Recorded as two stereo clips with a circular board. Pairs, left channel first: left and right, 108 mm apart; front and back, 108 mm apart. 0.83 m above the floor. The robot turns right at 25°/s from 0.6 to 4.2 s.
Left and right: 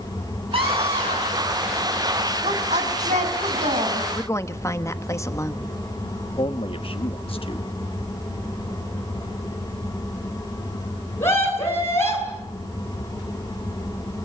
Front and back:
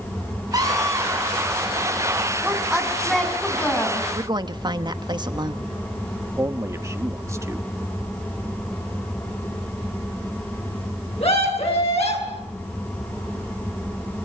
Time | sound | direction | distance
0.5 | a scream | 125° right | 9 m
2.4 | a woman speaking | 105° right | 7.5 m
4.1 | a woman speaking | 145° left | 1.3 m
6.4 | a man speaking | 120° left | 1.1 m
11.2 | a scream | 20° left | 7 m